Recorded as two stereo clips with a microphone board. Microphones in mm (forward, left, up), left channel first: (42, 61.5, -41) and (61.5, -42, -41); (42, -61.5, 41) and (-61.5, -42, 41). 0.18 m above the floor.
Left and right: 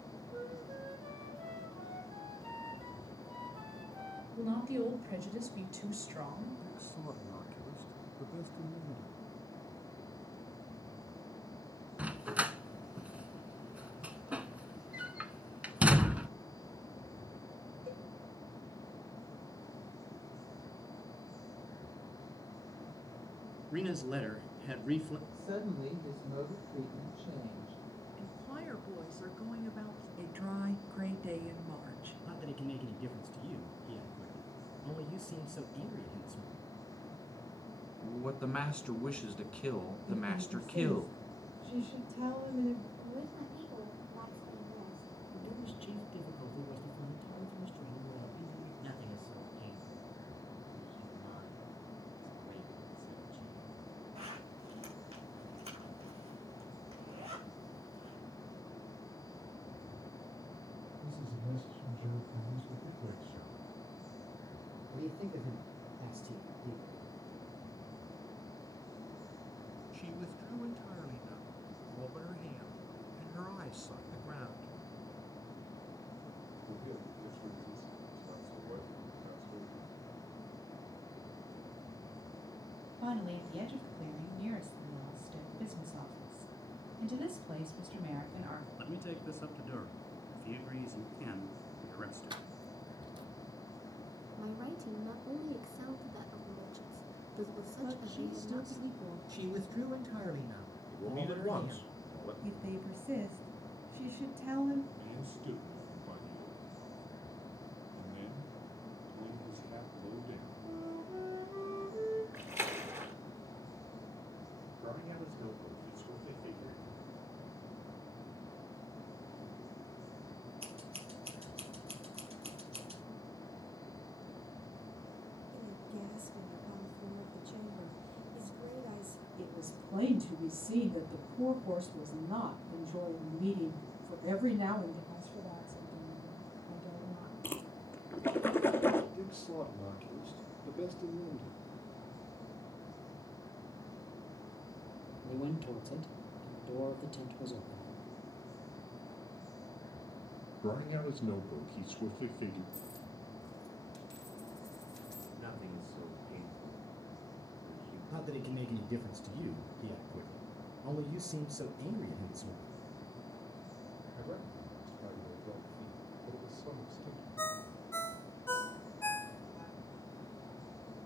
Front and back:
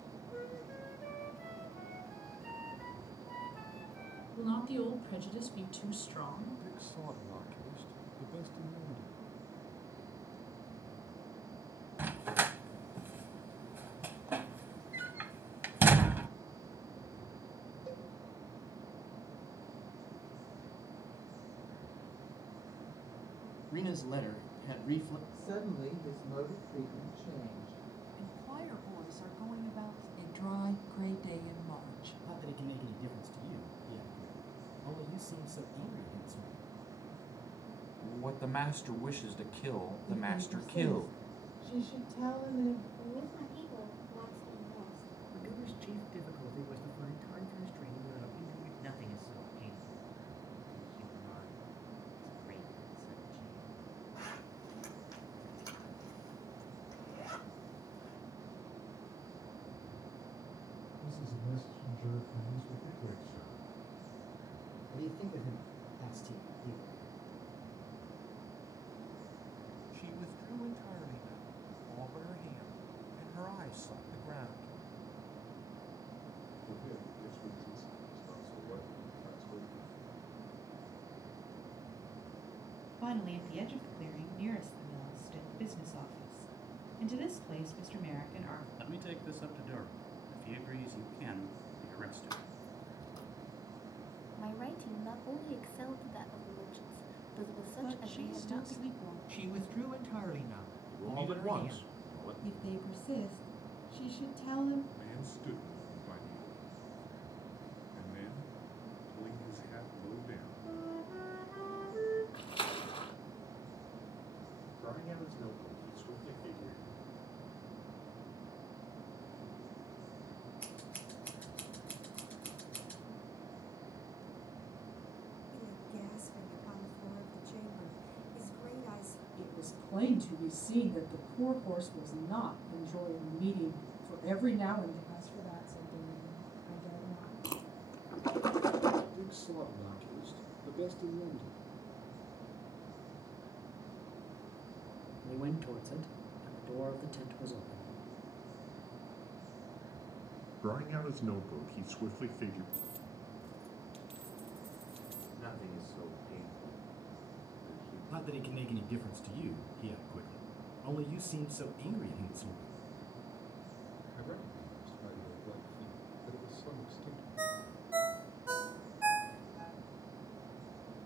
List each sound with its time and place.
0.3 s a flute: 105° right, 4 m
4.4 s a woman speaking: 25° right, 2.5 m
6.6 s a man speaking: 125° left, 1.0 m
12.0 s a dog barking: 140° right, 0.5 m
17.9 s a cowbell: 105° right, 2.5 m
23.7 s a man speaking: 5° left, 1.7 m
25.3 s a woman speaking: 70° right, 6 m
28.2 s a woman speaking: straight behind, 1.8 m
30.2 s a woman speaking: 15° right, 1.5 m
32.2 s a man speaking: straight behind, 1.6 m
38.0 s a man speaking: 30° left, 1.2 m
40.0 s a woman speaking: 60° right, 7 m
43.0 s a woman speaking: 100° right, 5 m
45.3 s a man speaking: 95° left, 3 m
48.8 s a man speaking: 110° right, 3.5 m
54.1 s a zipper: 65° right, 7 m
61.0 s a man speaking: 50° right, 4 m
64.9 s a man speaking: 60° right, 7 m
69.9 s a man speaking: 165° right, 1.4 m
76.7 s a man speaking: 90° right, 6.5 m
83.0 s a woman speaking: 110° right, 5 m
88.8 s a man speaking: 125° left, 1.7 m
92.3 s keys jangling: 50° right, 1.5 m
94.4 s a woman speaking: 75° right, 1.3 m
97.8 s a woman speaking: 90° right, 1.3 m
99.3 s a man speaking: 115° right, 2 m
100.9 s a man speaking: 155° left, 2 m
102.4 s a woman speaking: 15° right, 2 m
104.9 s a man speaking: 75° right, 3 m
110.7 s a flute: 115° right, 2.5 m
112.3 s a splash: 20° right, 1.9 m
114.8 s a man speaking: 85° right, 7 m
120.6 s scissors: 85° right, 3 m
125.5 s a woman speaking: 75° right, 2.5 m
129.4 s a woman speaking: 55° right, 8 m
135.1 s a woman speaking: 70° right, 3.5 m
137.4 s a whoosh: 35° left, 1.3 m
139.1 s a man speaking: straight behind, 4 m
145.2 s a man speaking: 105° left, 2.5 m
150.6 s a man speaking: 115° left, 2 m
152.7 s a dropped coin: 175° right, 3.5 m
155.4 s a man speaking: 85° right, 8 m
158.1 s a man speaking: 125° right, 2.5 m
164.2 s a man speaking: 45° right, 3.5 m
167.4 s a ringtone: 125° left, 0.7 m